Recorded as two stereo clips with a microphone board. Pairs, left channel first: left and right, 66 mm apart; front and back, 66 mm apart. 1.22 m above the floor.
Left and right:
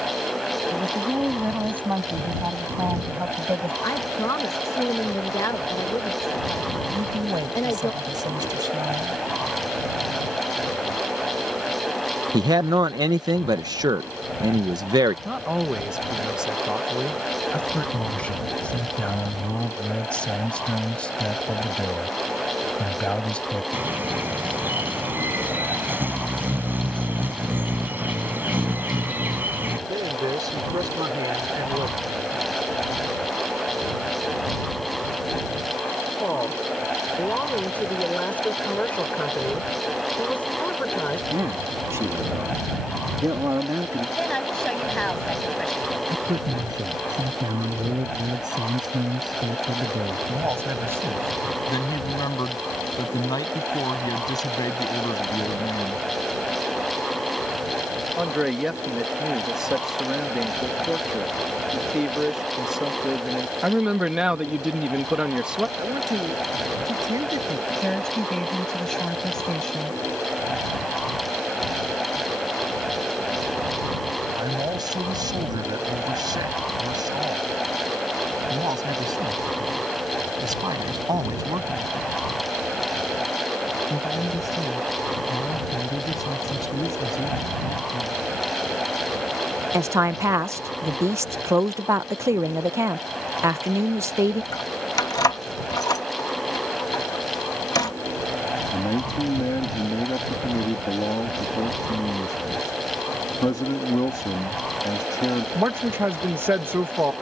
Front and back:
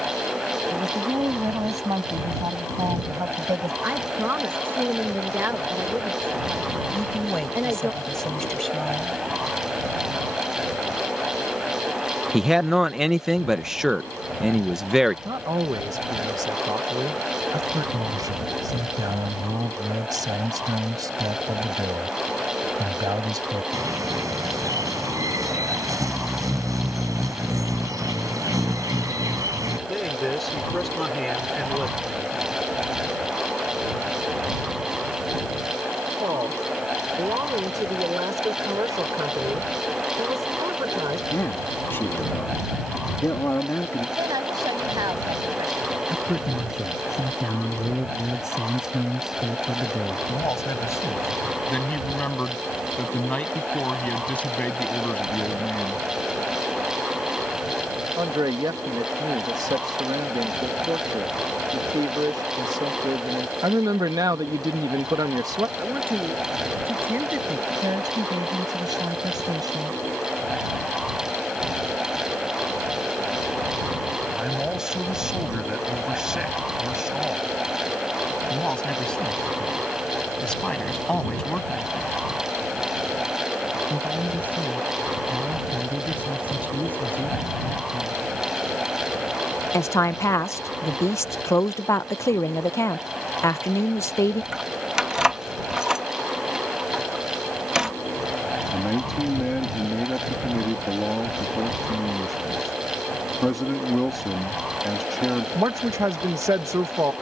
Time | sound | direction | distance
0.7 | a woman speaking | 155° right | ?
3.8 | a woman speaking | 125° left | ?
6.9 | a woman speaking | 80° right | ?
12.3 | a man speaking | 95° right | ?
15.2 | a man speaking | 170° right | ?
17.5 | a man speaking | 160° left | ?
23.7 | a bird | 150° right | ?
29.9 | a man speaking | 90° right | ?
36.2 | a woman speaking | 155° left | ?
41.3 | a man speaking | 50° right | ?
44.2 | a woman speaking | 170° left | ?
46.1 | a man speaking | 95° right | ?
50.3 | a man speaking | 40° right | ?
51.7 | a man speaking | 70° left | ?
58.2 | a man speaking | 175° right | ?
63.6 | a man speaking | 170° right | ?
65.8 | a man speaking | 120° right | ?
67.7 | a woman speaking | 170° left | ?
74.4 | a man speaking | 100° right | ?
78.5 | a man speaking | 80° right | ?
83.9 | a man speaking | 120° left | ?
89.7 | a woman speaking | 45° right | ?
94.5 | keys jangling | 100° left | ?
98.7 | a man speaking | 90° left | ?
105.5 | a man speaking | 145° right | ?